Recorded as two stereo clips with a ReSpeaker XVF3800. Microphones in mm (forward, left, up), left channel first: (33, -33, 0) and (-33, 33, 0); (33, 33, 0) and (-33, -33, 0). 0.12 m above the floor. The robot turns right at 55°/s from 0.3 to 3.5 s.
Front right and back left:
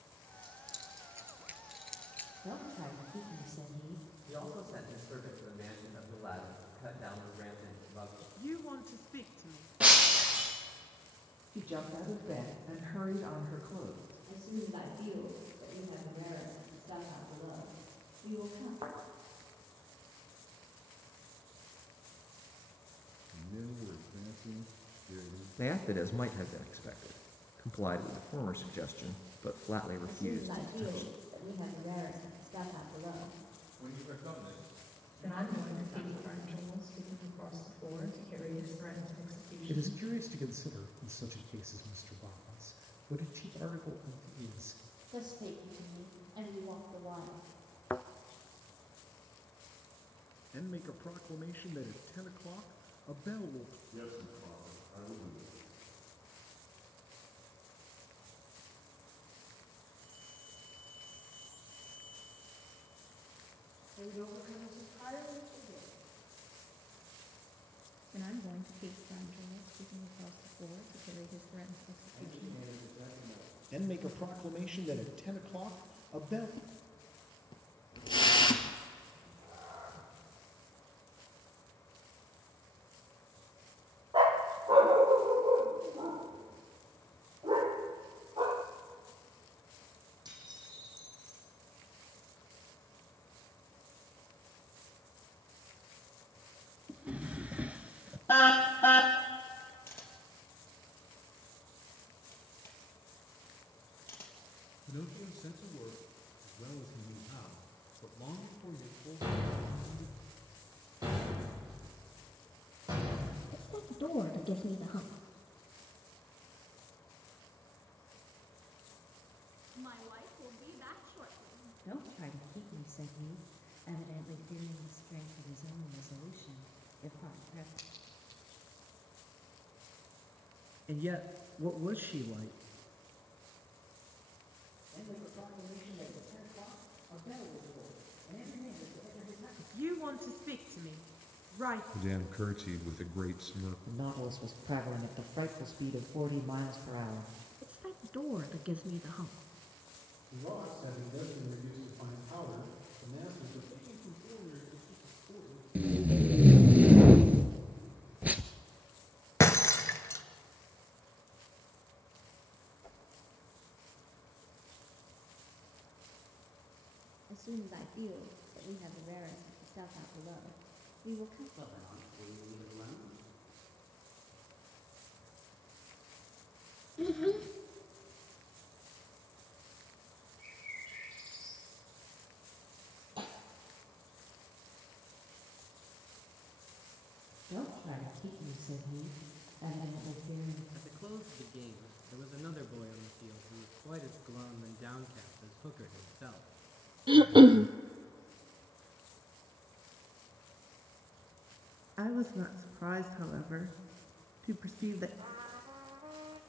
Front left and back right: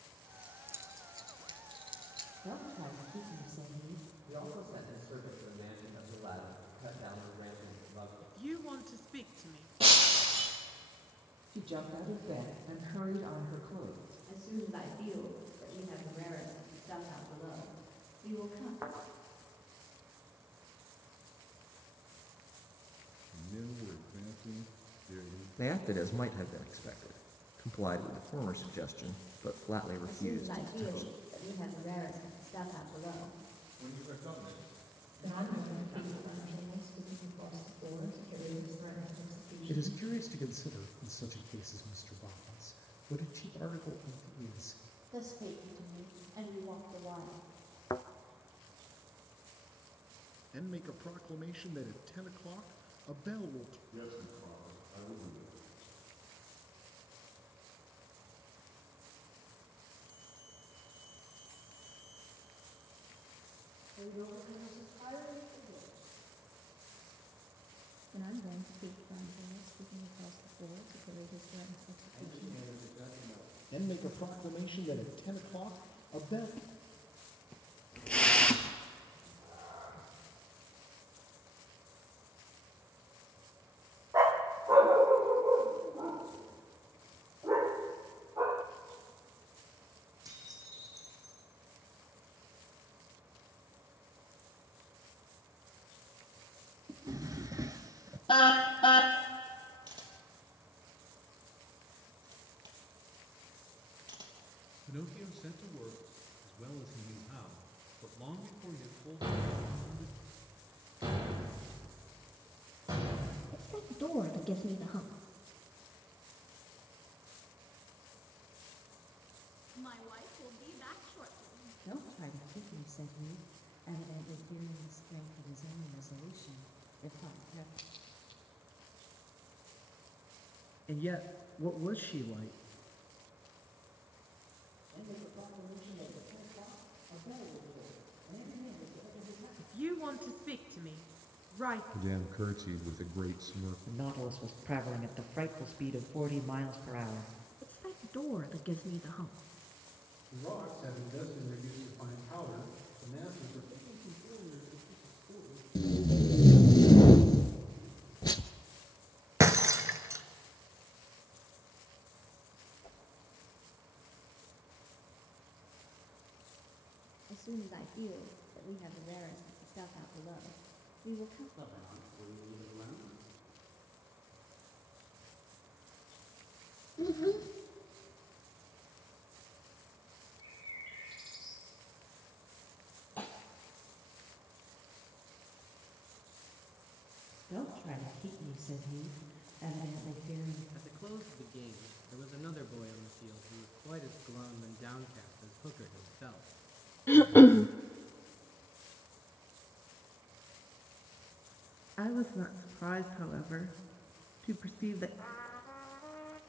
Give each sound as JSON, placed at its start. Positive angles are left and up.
{"t": 0.4, "sound": "keys jangling", "azimuth_deg": 150, "distance_m": 1.7}
{"t": 2.4, "sound": "a woman speaking", "azimuth_deg": 170, "distance_m": 5.0}
{"t": 4.3, "sound": "a man speaking", "azimuth_deg": -140, "distance_m": 7.5}
{"t": 8.2, "sound": "a woman speaking", "azimuth_deg": -45, "distance_m": 1.2}
{"t": 9.8, "sound": "breaking glass", "azimuth_deg": -145, "distance_m": 4.0}
{"t": 11.5, "sound": "a woman speaking", "azimuth_deg": -155, "distance_m": 4.5}
{"t": 14.3, "sound": "a woman speaking", "azimuth_deg": 135, "distance_m": 9.0}
{"t": 18.8, "sound": "a thud", "azimuth_deg": 165, "distance_m": 5.0}
{"t": 23.3, "sound": "a man speaking", "azimuth_deg": 150, "distance_m": 1.8}
{"t": 25.6, "sound": "a man speaking", "azimuth_deg": 5, "distance_m": 1.4}
{"t": 30.1, "sound": "a woman speaking", "azimuth_deg": 95, "distance_m": 5.5}
{"t": 33.8, "sound": "a man speaking", "azimuth_deg": -175, "distance_m": 7.0}
{"t": 35.2, "sound": "a woman speaking", "azimuth_deg": -130, "distance_m": 10.0}
{"t": 39.7, "sound": "a man speaking", "azimuth_deg": 90, "distance_m": 2.0}
{"t": 45.1, "sound": "a woman speaking", "azimuth_deg": 175, "distance_m": 5.5}
{"t": 47.9, "sound": "a thud", "azimuth_deg": 20, "distance_m": 0.5}
{"t": 50.5, "sound": "a man speaking", "azimuth_deg": -60, "distance_m": 1.1}
{"t": 53.9, "sound": "a man speaking", "azimuth_deg": 180, "distance_m": 8.5}
{"t": 60.0, "sound": "a bell", "azimuth_deg": -110, "distance_m": 4.5}
{"t": 64.0, "sound": "a woman speaking", "azimuth_deg": -145, "distance_m": 9.5}
{"t": 68.1, "sound": "a woman speaking", "azimuth_deg": -155, "distance_m": 2.0}
{"t": 72.1, "sound": "a man speaking", "azimuth_deg": 155, "distance_m": 7.5}
{"t": 73.7, "sound": "a man speaking", "azimuth_deg": 55, "distance_m": 2.5}
{"t": 76.6, "sound": "a splash", "azimuth_deg": -30, "distance_m": 1.3}
{"t": 79.1, "sound": "a cat meowing", "azimuth_deg": -175, "distance_m": 5.5}
{"t": 84.1, "sound": "a dog barking", "azimuth_deg": 170, "distance_m": 1.6}
{"t": 90.2, "sound": "dishes clattering", "azimuth_deg": 175, "distance_m": 4.0}
{"t": 96.9, "sound": "a drawer", "azimuth_deg": -155, "distance_m": 0.7}
{"t": 98.3, "sound": "a car horn", "azimuth_deg": 20, "distance_m": 3.0}
{"t": 99.9, "sound": "a camera shutter", "azimuth_deg": -105, "distance_m": 3.0}
{"t": 104.9, "sound": "a man speaking", "azimuth_deg": -50, "distance_m": 1.9}
{"t": 109.2, "sound": "a thud", "azimuth_deg": -175, "distance_m": 6.0}
{"t": 113.5, "sound": "a woman speaking", "azimuth_deg": -40, "distance_m": 2.0}
{"t": 119.8, "sound": "a woman speaking", "azimuth_deg": 105, "distance_m": 1.8}
{"t": 121.8, "sound": "a woman speaking", "azimuth_deg": 10, "distance_m": 2.5}
{"t": 127.8, "sound": "a crack", "azimuth_deg": 10, "distance_m": 1.4}
{"t": 130.9, "sound": "a man speaking", "azimuth_deg": 95, "distance_m": 1.2}
{"t": 134.9, "sound": "a man speaking", "azimuth_deg": -135, "distance_m": 6.5}
{"t": 139.6, "sound": "a woman speaking", "azimuth_deg": 170, "distance_m": 1.4}
{"t": 141.9, "sound": "a man speaking", "azimuth_deg": -140, "distance_m": 1.4}
{"t": 143.9, "sound": "a man speaking", "azimuth_deg": 155, "distance_m": 2.0}
{"t": 147.6, "sound": "a woman speaking", "azimuth_deg": 85, "distance_m": 1.1}
{"t": 150.3, "sound": "a man speaking", "azimuth_deg": 115, "distance_m": 8.5}
{"t": 153.7, "sound": "a man speaking", "azimuth_deg": -120, "distance_m": 3.0}
{"t": 155.8, "sound": "tape being pulled", "azimuth_deg": 65, "distance_m": 0.6}
{"t": 159.4, "sound": "breaking glass", "azimuth_deg": -90, "distance_m": 0.9}
{"t": 162.8, "sound": "a whoosh", "azimuth_deg": 30, "distance_m": 3.5}
{"t": 167.3, "sound": "a woman speaking", "azimuth_deg": 90, "distance_m": 1.9}
{"t": 171.6, "sound": "a man speaking", "azimuth_deg": 180, "distance_m": 5.5}
{"t": 177.0, "sound": "a child speaking", "azimuth_deg": 40, "distance_m": 0.8}
{"t": 180.4, "sound": "a bird", "azimuth_deg": -120, "distance_m": 4.0}
{"t": 183.2, "sound": "dishes clattering", "azimuth_deg": 115, "distance_m": 2.0}
{"t": 187.5, "sound": "a woman speaking", "azimuth_deg": 145, "distance_m": 3.0}
{"t": 190.7, "sound": "a man speaking", "azimuth_deg": 95, "distance_m": 1.2}
{"t": 197.1, "sound": "throat clearing", "azimuth_deg": 110, "distance_m": 0.5}
{"t": 202.0, "sound": "a woman speaking", "azimuth_deg": 100, "distance_m": 1.4}
{"t": 205.2, "sound": "a trumpet", "azimuth_deg": 115, "distance_m": 1.5}